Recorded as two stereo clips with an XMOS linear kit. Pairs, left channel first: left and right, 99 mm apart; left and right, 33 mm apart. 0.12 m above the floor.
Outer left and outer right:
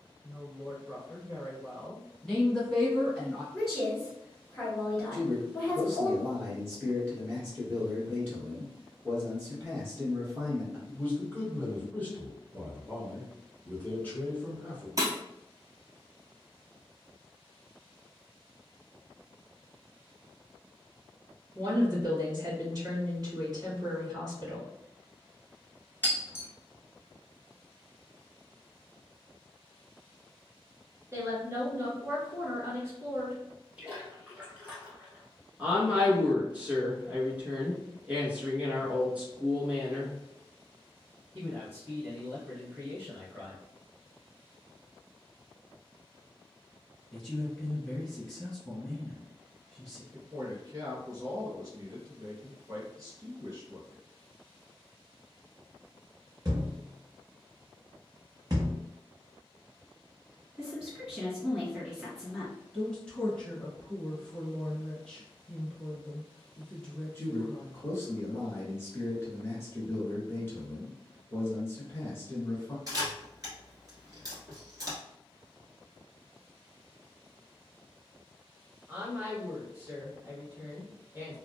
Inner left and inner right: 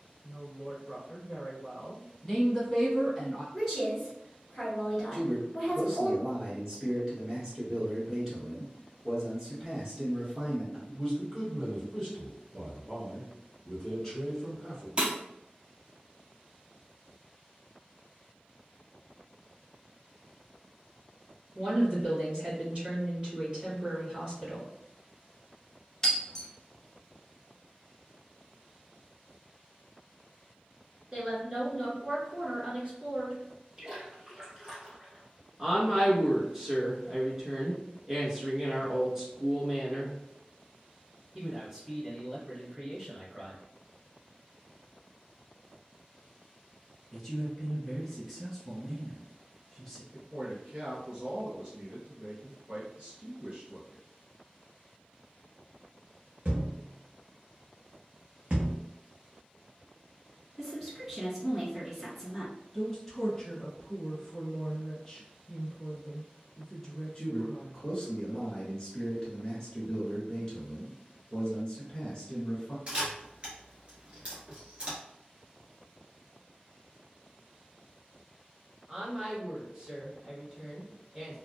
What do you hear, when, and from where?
0.2 s a woman speaking: 30° right (ahead or behind), 1.8 m
2.2 s a woman speaking: 5° left (ahead or behind), 1.5 m
3.5 s a woman speaking: 5° left (ahead or behind), 1.2 m
5.1 s a man speaking: 15° right (ahead or behind), 1.2 m
10.9 s a man speaking: 15° left (ahead or behind), 1.2 m
15.0 s breaking glass: 35° right (ahead or behind), 1.0 m
21.6 s a woman speaking: 40° right (ahead or behind), 2.0 m
26.0 s breaking glass: 20° left (ahead or behind), 0.8 m
31.1 s a woman speaking: 25° right (ahead or behind), 1.5 m
33.8 s a splash: 15° right (ahead or behind), 1.2 m
35.6 s a woman speaking: 15° right (ahead or behind), 1.2 m
41.3 s a man speaking: 20° right (ahead or behind), 1.4 m
47.1 s a man speaking: centre (ahead or behind), 1.6 m
50.1 s a man speaking: 35° right (ahead or behind), 1.4 m
56.5 s a thud: 40° right (ahead or behind), 0.8 m
60.6 s a woman speaking: 10° right (ahead or behind), 2.0 m
62.7 s a woman speaking: 10° left (ahead or behind), 1.4 m
67.2 s a man speaking: 25° left (ahead or behind), 1.2 m
72.9 s a camera shutter: 35° right (ahead or behind), 1.3 m
78.9 s a woman speaking: 20° right (ahead or behind), 1.2 m